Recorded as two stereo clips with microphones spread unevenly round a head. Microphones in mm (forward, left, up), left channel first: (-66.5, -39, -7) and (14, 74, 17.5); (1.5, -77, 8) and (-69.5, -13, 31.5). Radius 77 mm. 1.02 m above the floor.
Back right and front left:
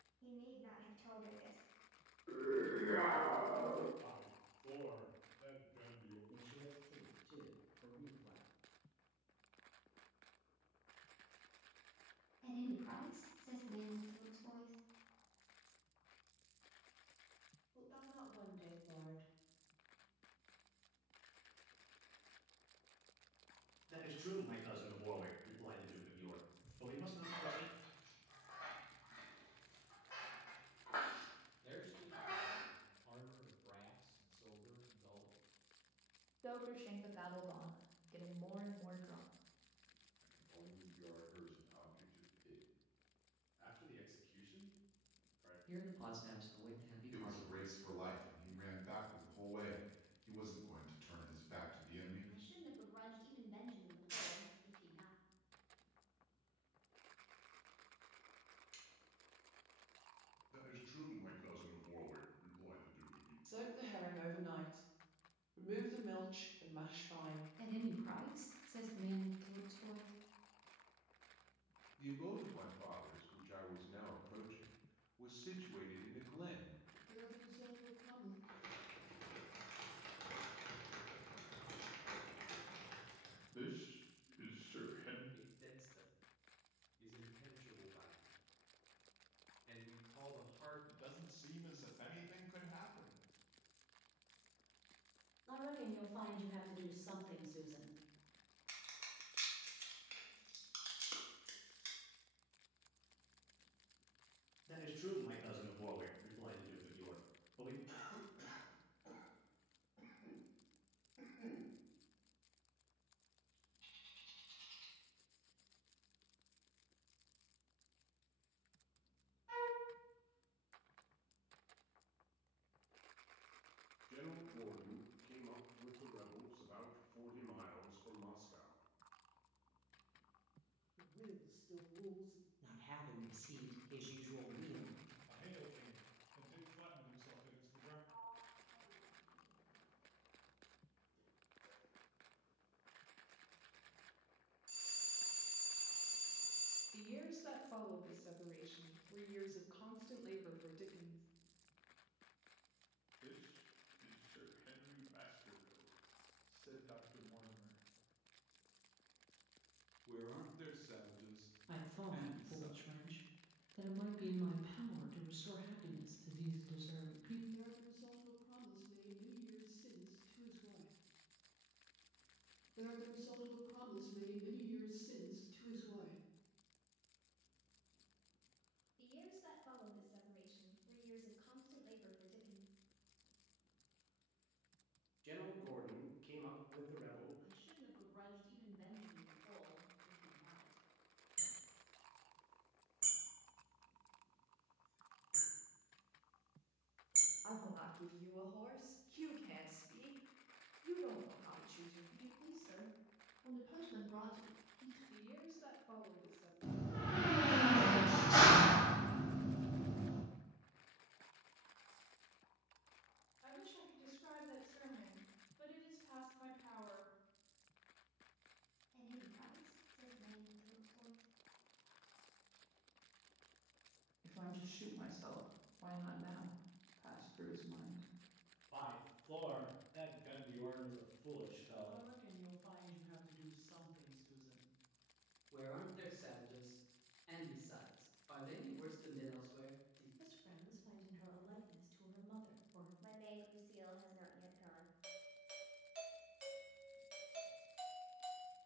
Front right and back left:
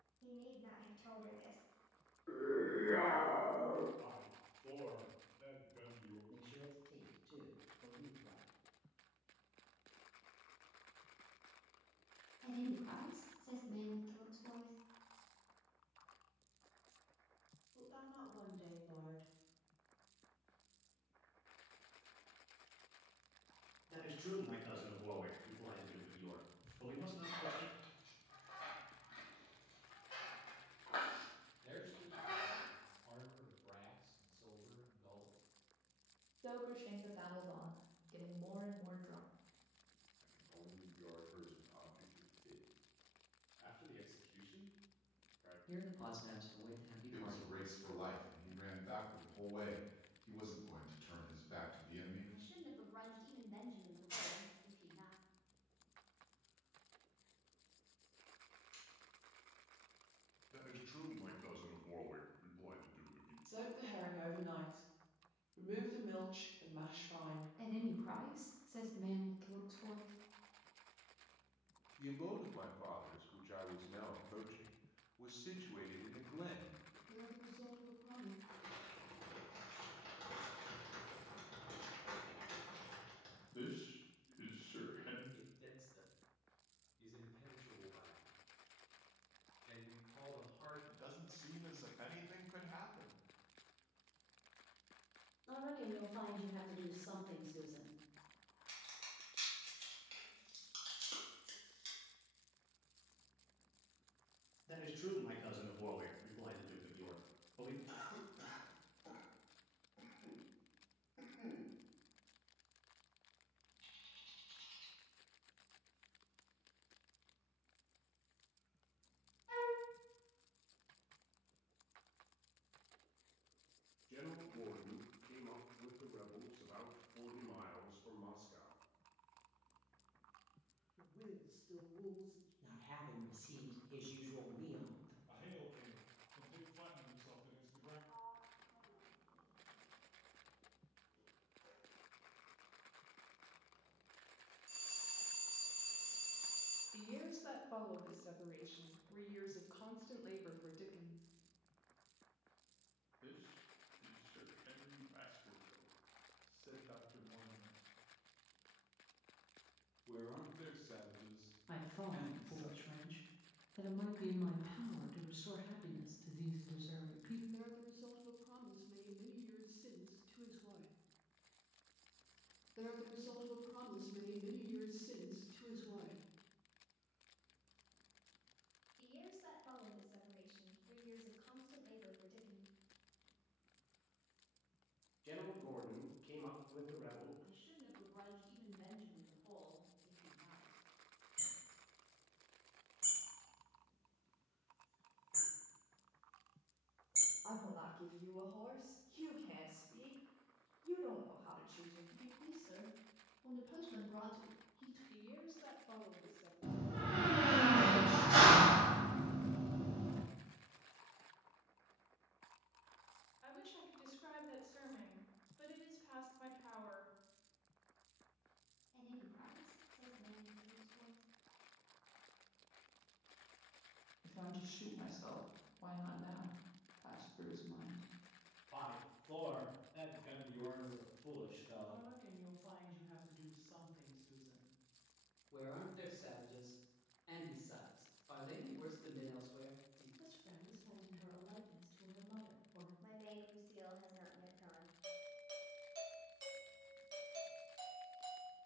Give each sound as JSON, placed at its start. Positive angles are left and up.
{"t": 0.2, "sound": "a woman speaking", "azimuth_deg": -50, "distance_m": 1.5}
{"t": 2.3, "sound": "a scream", "azimuth_deg": -85, "distance_m": 0.7}
{"t": 4.0, "sound": "a man speaking", "azimuth_deg": -145, "distance_m": 0.9}
{"t": 6.3, "sound": "a man speaking", "azimuth_deg": 130, "distance_m": 0.7}
{"t": 12.4, "sound": "a woman speaking", "azimuth_deg": -50, "distance_m": 1.4}
{"t": 17.7, "sound": "a woman speaking", "azimuth_deg": -50, "distance_m": 1.4}
{"t": 23.9, "sound": "a man speaking", "azimuth_deg": 35, "distance_m": 1.1}
{"t": 26.6, "sound": "a squeak", "azimuth_deg": -45, "distance_m": 0.6}
{"t": 31.6, "sound": "a man speaking", "azimuth_deg": 35, "distance_m": 1.3}
{"t": 36.4, "sound": "a woman speaking", "azimuth_deg": 140, "distance_m": 0.6}
{"t": 40.2, "sound": "a man speaking", "azimuth_deg": -155, "distance_m": 1.2}
{"t": 43.6, "sound": "a man speaking", "azimuth_deg": -50, "distance_m": 1.3}
{"t": 45.7, "sound": "a man speaking", "azimuth_deg": -45, "distance_m": 0.8}
{"t": 47.1, "sound": "a man speaking", "azimuth_deg": -40, "distance_m": 1.5}
{"t": 52.3, "sound": "a woman speaking", "azimuth_deg": -160, "distance_m": 1.0}
{"t": 54.1, "sound": "tearing paper", "azimuth_deg": 25, "distance_m": 1.4}
{"t": 58.7, "sound": "a crack", "azimuth_deg": 90, "distance_m": 0.7}
{"t": 60.5, "sound": "a man speaking", "azimuth_deg": -120, "distance_m": 0.8}
{"t": 63.5, "sound": "a woman speaking", "azimuth_deg": 105, "distance_m": 0.8}
{"t": 67.6, "sound": "a woman speaking", "azimuth_deg": 35, "distance_m": 0.6}
{"t": 72.0, "sound": "a man speaking", "azimuth_deg": -75, "distance_m": 0.7}
{"t": 77.1, "sound": "a woman speaking", "azimuth_deg": 30, "distance_m": 1.4}
{"t": 78.4, "sound": "crumpling", "azimuth_deg": 80, "distance_m": 0.6}
{"t": 83.5, "sound": "a man speaking", "azimuth_deg": -25, "distance_m": 0.9}
{"t": 85.3, "sound": "a man speaking", "azimuth_deg": -50, "distance_m": 1.5}
{"t": 90.9, "sound": "a man speaking", "azimuth_deg": -155, "distance_m": 0.6}
{"t": 95.5, "sound": "a woman speaking", "azimuth_deg": -45, "distance_m": 1.2}
{"t": 98.7, "sound": "a crack", "azimuth_deg": 125, "distance_m": 0.5}
{"t": 104.7, "sound": "a man speaking", "azimuth_deg": -70, "distance_m": 1.1}
{"t": 107.9, "sound": "a cough", "azimuth_deg": -60, "distance_m": 1.3}
{"t": 113.8, "sound": "a bird", "azimuth_deg": 135, "distance_m": 1.0}
{"t": 119.5, "sound": "a flute", "azimuth_deg": -50, "distance_m": 1.5}
{"t": 124.1, "sound": "a man speaking", "azimuth_deg": -10, "distance_m": 0.7}
{"t": 131.0, "sound": "a man speaking", "azimuth_deg": 30, "distance_m": 0.6}
{"t": 132.6, "sound": "a woman speaking", "azimuth_deg": 100, "distance_m": 0.7}
{"t": 135.3, "sound": "a man speaking", "azimuth_deg": 75, "distance_m": 0.9}
{"t": 138.1, "sound": "a sliding door", "azimuth_deg": 20, "distance_m": 1.4}
{"t": 144.7, "sound": "a bell", "azimuth_deg": 120, "distance_m": 0.6}
{"t": 146.9, "sound": "a woman speaking", "azimuth_deg": -55, "distance_m": 0.6}
{"t": 153.2, "sound": "a man speaking", "azimuth_deg": -155, "distance_m": 0.7}
{"t": 160.1, "sound": "a man speaking", "azimuth_deg": 50, "distance_m": 0.6}
{"t": 161.7, "sound": "a woman speaking", "azimuth_deg": 5, "distance_m": 0.6}
{"t": 167.5, "sound": "a woman speaking", "azimuth_deg": -145, "distance_m": 0.6}
{"t": 172.8, "sound": "a woman speaking", "azimuth_deg": -140, "distance_m": 0.9}
{"t": 179.0, "sound": "a woman speaking", "azimuth_deg": -175, "distance_m": 1.0}
{"t": 185.2, "sound": "a man speaking", "azimuth_deg": 20, "distance_m": 0.7}
{"t": 187.4, "sound": "a woman speaking", "azimuth_deg": 30, "distance_m": 1.3}
{"t": 191.4, "sound": "hammering", "azimuth_deg": 75, "distance_m": 0.8}
{"t": 197.4, "sound": "a woman speaking", "azimuth_deg": 70, "distance_m": 0.7}
{"t": 202.1, "sound": "a woman speaking", "azimuth_deg": -5, "distance_m": 1.3}
{"t": 205.1, "sound": "a woman speaking", "azimuth_deg": -50, "distance_m": 0.6}
{"t": 206.6, "sound": "a door slam", "azimuth_deg": 170, "distance_m": 0.9}
{"t": 213.4, "sound": "a woman speaking", "azimuth_deg": -115, "distance_m": 1.0}
{"t": 218.9, "sound": "a woman speaking", "azimuth_deg": -50, "distance_m": 1.4}
{"t": 224.2, "sound": "a woman speaking", "azimuth_deg": -25, "distance_m": 0.7}
{"t": 228.7, "sound": "a man speaking", "azimuth_deg": 30, "distance_m": 1.4}
{"t": 231.8, "sound": "a woman speaking", "azimuth_deg": 40, "distance_m": 1.0}
{"t": 235.5, "sound": "a man speaking", "azimuth_deg": -55, "distance_m": 1.1}
{"t": 240.2, "sound": "a woman speaking", "azimuth_deg": 90, "distance_m": 0.9}
{"t": 243.0, "sound": "a woman speaking", "azimuth_deg": 75, "distance_m": 0.5}
{"t": 245.0, "sound": "a doorbell", "azimuth_deg": 150, "distance_m": 0.6}